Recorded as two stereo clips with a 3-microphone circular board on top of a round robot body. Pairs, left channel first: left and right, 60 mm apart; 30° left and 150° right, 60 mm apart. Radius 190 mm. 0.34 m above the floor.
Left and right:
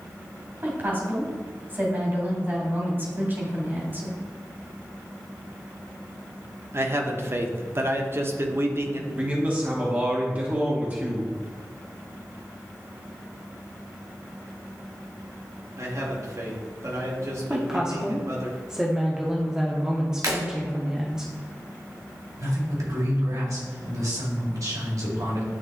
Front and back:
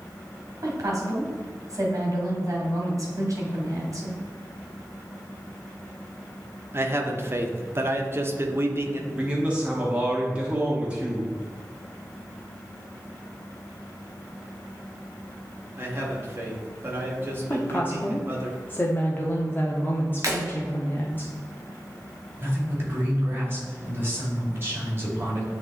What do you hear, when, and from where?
0.6 s a woman speaking: 135° right, 2 m
6.7 s a man speaking: 120° right, 1.0 m
9.2 s a man speaking: 105° right, 1.3 m
15.8 s a man speaking: 105° right, 1.9 m
17.5 s a woman speaking: 15° right, 1.0 m
20.2 s breaking glass: 110° right, 1.7 m
22.4 s a man speaking: 100° right, 2.5 m